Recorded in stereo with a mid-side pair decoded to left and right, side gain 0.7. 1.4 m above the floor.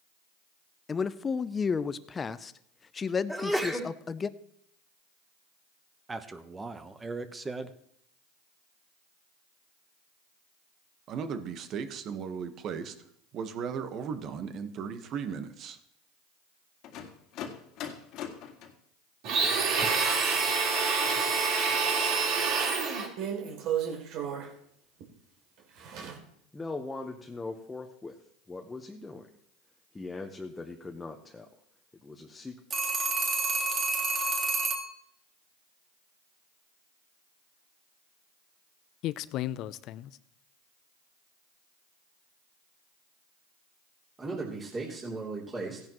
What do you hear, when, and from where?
0.9 s a man speaking: 25° left, 0.7 m
3.3 s a sneeze: 5° right, 3 m
6.1 s a man speaking: 15° right, 1.1 m
11.1 s a man speaking: 50° right, 1.4 m
16.8 s a rattle: 60° left, 2 m
19.2 s a blender: 60° right, 4 m
23.2 s a drawer: 60° right, 3 m
26.5 s a man speaking: 15° left, 1.2 m
32.7 s a phone ringing: 30° right, 1.9 m
39.0 s a man speaking: 55° left, 0.6 m
44.2 s a man speaking: 25° right, 3.5 m